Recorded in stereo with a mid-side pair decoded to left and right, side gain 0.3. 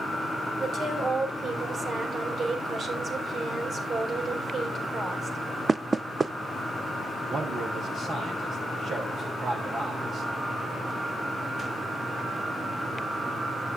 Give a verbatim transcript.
The two old people sat on gate cushions with hands folded and feet crossed. One room was assigned as the sheriff's private office.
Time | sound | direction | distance
0.6 | a woman speaking | 70° right | 6 m
5.7 | knocking | 40° right | 0.6 m
7.3 | a man speaking | 60° right | 5 m